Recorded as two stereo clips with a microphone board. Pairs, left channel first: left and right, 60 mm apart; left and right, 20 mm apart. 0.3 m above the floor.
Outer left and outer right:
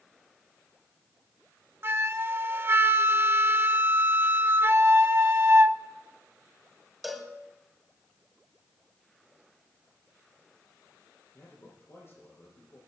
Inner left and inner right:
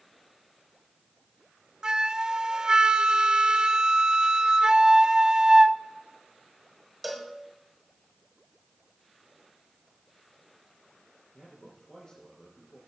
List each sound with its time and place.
1.8 s a flute: 40° right (ahead or behind), 0.5 m
7.0 s a cowbell: centre (ahead or behind), 1.9 m
11.3 s a man speaking: 45° left (ahead or behind), 7 m